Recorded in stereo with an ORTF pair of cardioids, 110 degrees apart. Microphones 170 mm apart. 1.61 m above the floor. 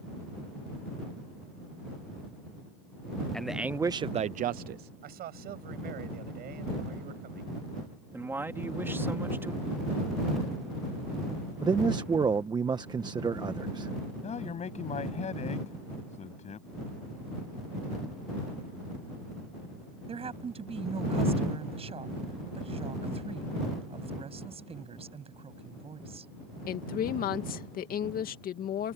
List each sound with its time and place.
3.3 s a man speaking: 5° left; by 4.9 s 80° right
5.0 s a man speaking: 65° right
8.1 s a man speaking: 15° right
11.6 s a man speaking: 25° right
14.2 s a man speaking: 40° left
20.1 s a woman speaking: 35° right
26.7 s a woman speaking: 60° left